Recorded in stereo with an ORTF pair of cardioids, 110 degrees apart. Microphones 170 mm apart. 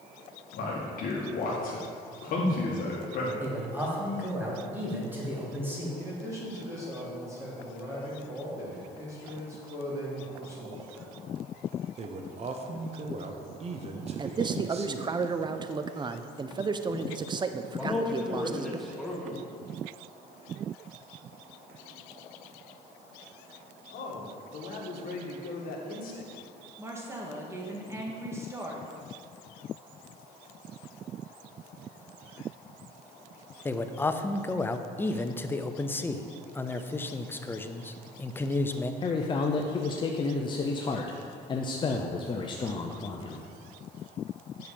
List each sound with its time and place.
0.5 s a man speaking: 55° left, 1.5 m
3.4 s a man speaking: 10° right, 2.5 m
6.0 s a man speaking: 20° right, 3 m
12.0 s a man speaking: 40° right, 0.9 m
14.2 s a man speaking: 25° right, 0.6 m
17.8 s a man speaking: straight ahead, 2 m
23.9 s a man speaking: 60° left, 2 m
26.8 s a woman speaking: 15° right, 1.9 m
33.6 s a man speaking: 10° left, 0.6 m
39.0 s a man speaking: 30° left, 0.7 m